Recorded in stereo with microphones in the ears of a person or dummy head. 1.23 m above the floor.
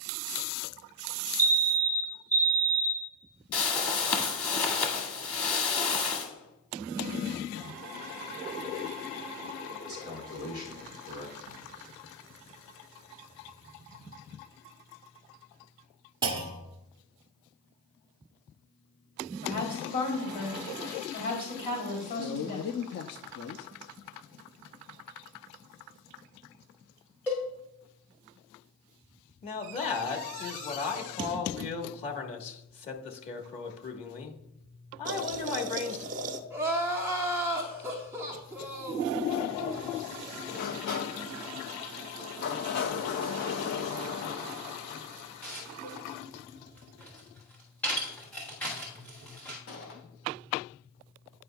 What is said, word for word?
Perhaps the cattle is supposed to be. I didn't pass the plate. Now that is what I call real cleverness, said the Scarecrow approvingly. I wonder my brain...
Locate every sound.
1.4 s a fire alarm: 25° left (ahead or behind), 3 m
3.5 s a whoosh: 35° left (ahead or behind), 1.7 m
9.8 s a man speaking: 45° left (ahead or behind), 2 m
16.2 s a clunk: 25° right (ahead or behind), 1.0 m
19.4 s a woman speaking: 40° left (ahead or behind), 2.5 m
22.2 s a man speaking: 60° left (ahead or behind), 0.6 m
27.3 s a cowbell: 10° left (ahead or behind), 1.7 m
29.4 s a man speaking: 45° left (ahead or behind), 1.2 m
35.0 s boiling: 30° right (ahead or behind), 0.6 m
36.5 s crying: 10° right (ahead or behind), 0.8 m
40.5 s a sliding door: 50° left (ahead or behind), 0.6 m
45.4 s dishes clattering: 5° left (ahead or behind), 1.3 m
49.7 s a gunshot: 45° left (ahead or behind), 0.9 m